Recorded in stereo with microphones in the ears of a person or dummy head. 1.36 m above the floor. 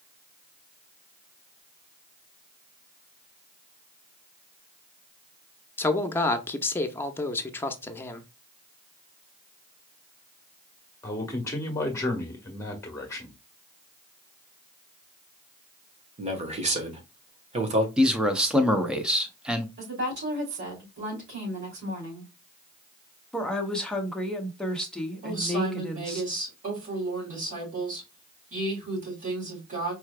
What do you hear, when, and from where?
5.8 s a man speaking: 15° left (ahead or behind), 0.5 m
11.0 s a man speaking: 20° left (ahead or behind), 1.5 m
16.2 s a man speaking: 35° right (ahead or behind), 1.2 m
18.0 s a man speaking: centre (ahead or behind), 0.6 m
19.8 s a woman speaking: 65° right (ahead or behind), 2.5 m
23.3 s a woman speaking: 5° left (ahead or behind), 0.7 m
25.2 s a woman speaking: 45° right (ahead or behind), 3 m